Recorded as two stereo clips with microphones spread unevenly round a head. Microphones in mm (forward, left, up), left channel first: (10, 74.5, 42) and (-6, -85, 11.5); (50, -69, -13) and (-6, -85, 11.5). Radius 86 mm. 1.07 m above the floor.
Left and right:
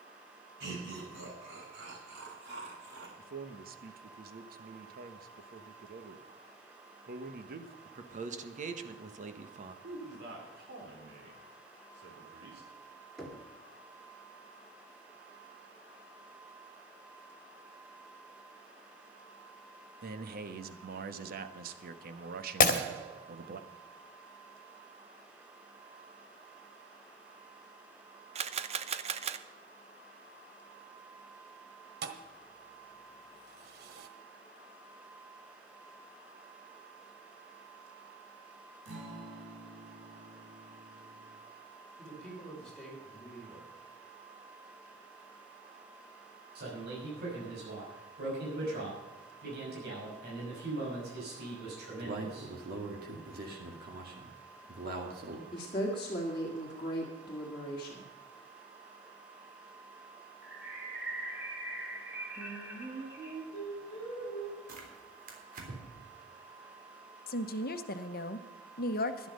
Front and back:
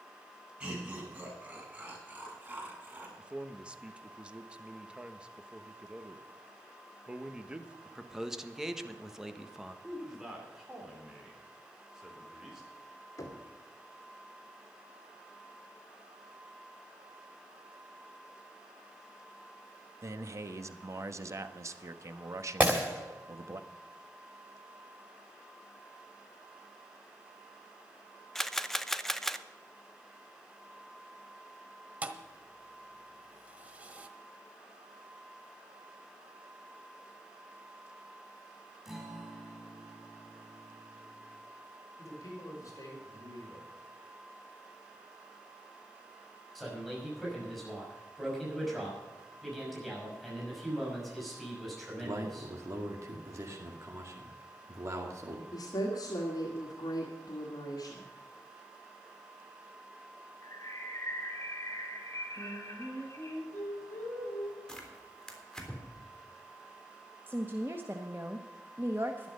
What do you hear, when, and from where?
0.6 s laughter: 90° right, 8 m; by 3.1 s 100° right, 9 m
3.2 s a man speaking: 85° right, 1.3 m
7.8 s a man speaking: 70° right, 1.5 m
9.8 s a man speaking: 80° right, 3.5 m
13.2 s knocking: 5° right, 2.5 m
20.0 s a man speaking: 125° right, 1.2 m
22.6 s breaking glass: 125° left, 1.4 m
28.4 s a camera shutter: 55° right, 0.8 m
32.0 s a thud: 125° right, 1.3 m
38.9 s a guitar: 85° right, 3.5 m
42.0 s a man speaking: 5° right, 5.5 m
46.5 s a man speaking: 75° right, 6 m
52.0 s a man speaking: 125° right, 2.5 m
55.5 s a woman speaking: 20° left, 2 m
60.4 s a bird: 15° right, 3.5 m
62.4 s singing: 35° right, 7.5 m
64.7 s tearing paper: 60° right, 3.5 m
67.3 s a woman speaking: 115° left, 0.9 m